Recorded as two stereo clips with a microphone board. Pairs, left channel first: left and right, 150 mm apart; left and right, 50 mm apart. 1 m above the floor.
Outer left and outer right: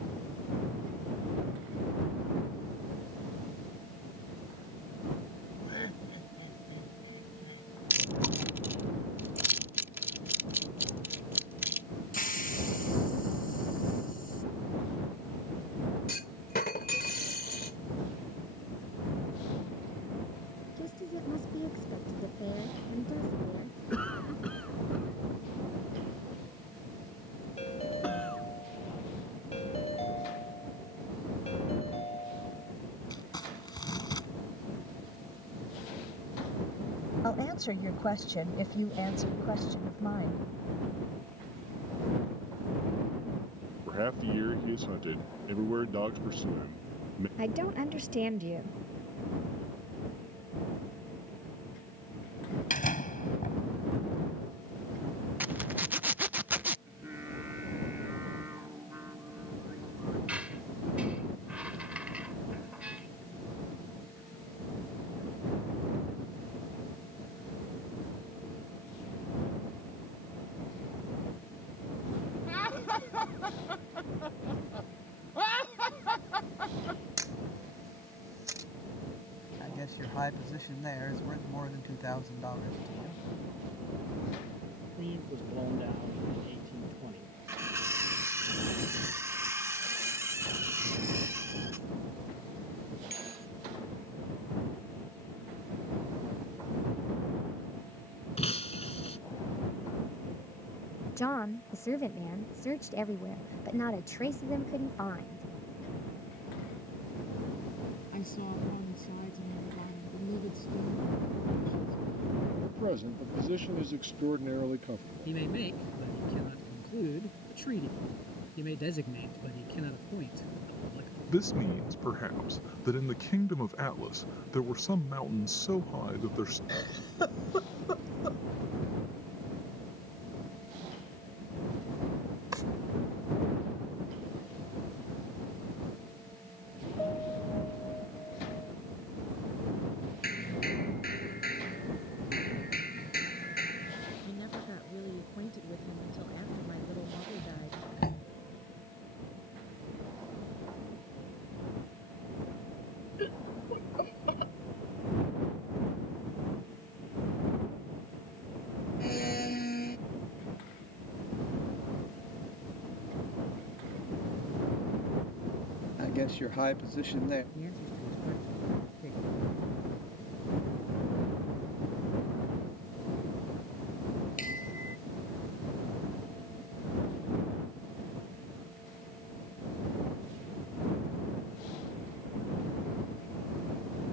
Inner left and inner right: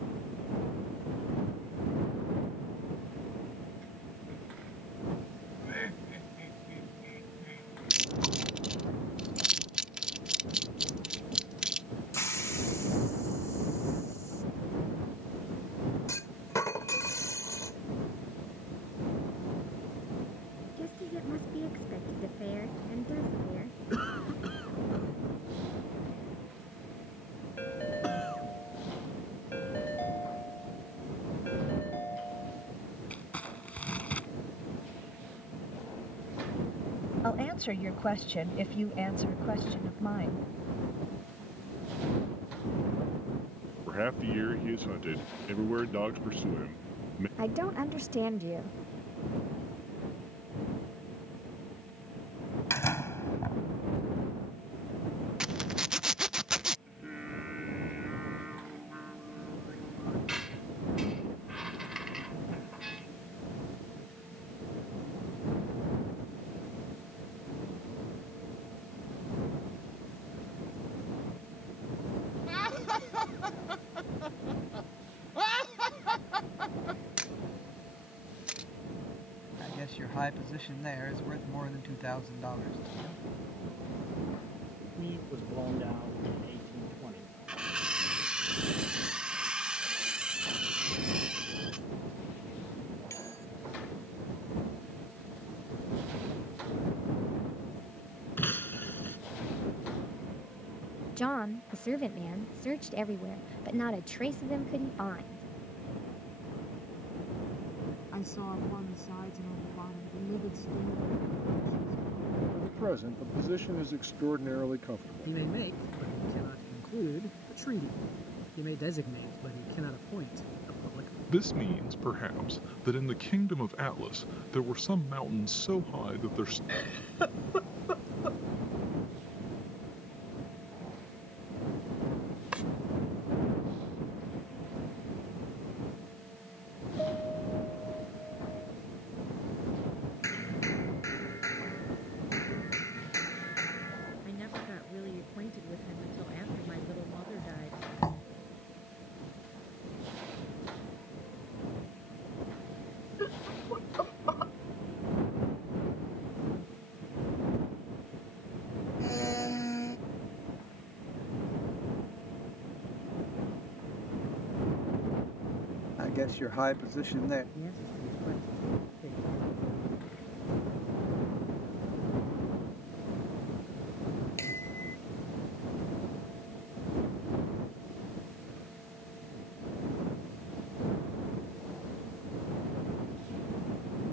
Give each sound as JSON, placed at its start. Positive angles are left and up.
{"t": 5.5, "sound": "laughter", "side_deg": 30}
{"t": 7.9, "sound": "chewing", "side_deg": -15}
{"t": 12.1, "sound": "a hiss", "side_deg": 60}
{"t": 16.1, "sound": "a clunk", "side_deg": 80}
{"t": 20.8, "sound": "a woman speaking", "side_deg": 25}
{"t": 23.9, "sound": "a cough", "side_deg": 5}
{"t": 27.6, "sound": "a ringtone", "side_deg": 45}
{"t": 33.1, "sound": "crumpling", "side_deg": 25}
{"t": 37.2, "sound": "a woman speaking", "side_deg": 25}
{"t": 43.9, "sound": "a man speaking", "side_deg": -30}
{"t": 47.4, "sound": "a woman speaking", "side_deg": -60}
{"t": 52.7, "sound": "a door slam", "side_deg": 60}
{"t": 55.4, "sound": "a zipper", "side_deg": -10}
{"t": 56.9, "sound": "singing", "side_deg": -15}
{"t": 60.3, "sound": "a squeak", "side_deg": -10}
{"t": 72.5, "sound": "laughter", "side_deg": 10}
{"t": 77.2, "sound": "a camera shutter", "side_deg": -20}
{"t": 79.6, "sound": "a man speaking", "side_deg": 20}
{"t": 85.0, "sound": "a man speaking", "side_deg": -60}
{"t": 87.5, "sound": "cutlery clinking", "side_deg": -15}
{"t": 93.1, "sound": "a bell", "side_deg": 80}
{"t": 98.4, "sound": "breaking glass", "side_deg": 40}
{"t": 101.2, "sound": "a woman speaking", "side_deg": 20}
{"t": 108.1, "sound": "a woman speaking", "side_deg": 65}
{"t": 112.5, "sound": "a man speaking", "side_deg": -55}
{"t": 115.2, "sound": "a man speaking", "side_deg": 75}
{"t": 121.3, "sound": "a man speaking", "side_deg": 20}
{"t": 126.7, "sound": "a giggle", "side_deg": 25}
{"t": 132.5, "sound": "a drawer", "side_deg": -25}
{"t": 137.0, "sound": "a piano", "side_deg": 20}
{"t": 140.2, "sound": "hammering", "side_deg": 75}
{"t": 144.2, "sound": "a woman speaking", "side_deg": 25}
{"t": 147.4, "sound": "a doorbell", "side_deg": 85}
{"t": 153.2, "sound": "laughter", "side_deg": 80}
{"t": 159.0, "sound": "a blender", "side_deg": 75}
{"t": 166.0, "sound": "a man speaking", "side_deg": 65}
{"t": 167.5, "sound": "a man speaking", "side_deg": 75}
{"t": 174.4, "sound": "a bell", "side_deg": 60}